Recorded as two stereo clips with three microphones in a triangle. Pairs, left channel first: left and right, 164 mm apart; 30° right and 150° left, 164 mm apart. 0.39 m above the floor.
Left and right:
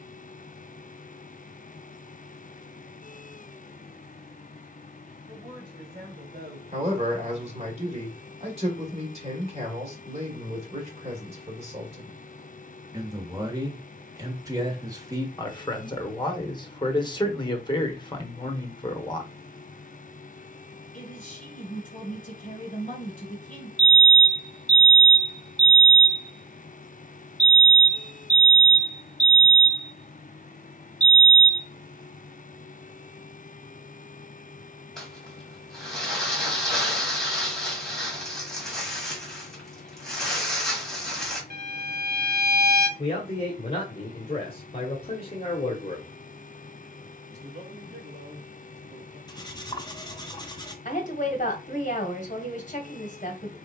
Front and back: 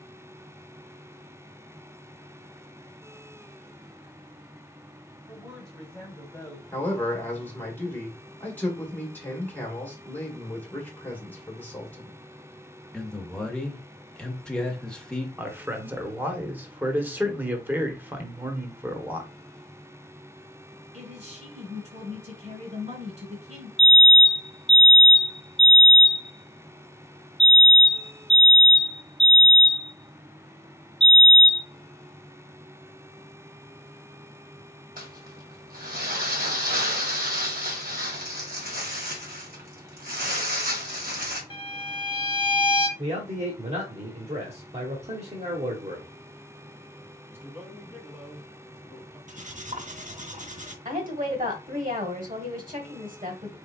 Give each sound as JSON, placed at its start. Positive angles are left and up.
{"t": 5.3, "sound": "a woman speaking", "azimuth_deg": -120, "distance_m": 2.0}
{"t": 6.7, "sound": "a man speaking", "azimuth_deg": -105, "distance_m": 1.8}
{"t": 12.9, "sound": "a man speaking", "azimuth_deg": -105, "distance_m": 1.2}
{"t": 15.4, "sound": "a man speaking", "azimuth_deg": 85, "distance_m": 1.0}
{"t": 20.9, "sound": "a man speaking", "azimuth_deg": 120, "distance_m": 2.0}
{"t": 23.8, "sound": "a fire alarm", "azimuth_deg": -115, "distance_m": 2.0}
{"t": 35.0, "sound": "crumpling", "azimuth_deg": 175, "distance_m": 1.9}
{"t": 41.5, "sound": "a violin", "azimuth_deg": -90, "distance_m": 1.0}
{"t": 43.0, "sound": "a man speaking", "azimuth_deg": 130, "distance_m": 1.2}
{"t": 47.3, "sound": "a man speaking", "azimuth_deg": -130, "distance_m": 2.5}
{"t": 49.3, "sound": "cutlery clinking", "azimuth_deg": 145, "distance_m": 0.7}
{"t": 50.9, "sound": "a woman speaking", "azimuth_deg": 125, "distance_m": 1.6}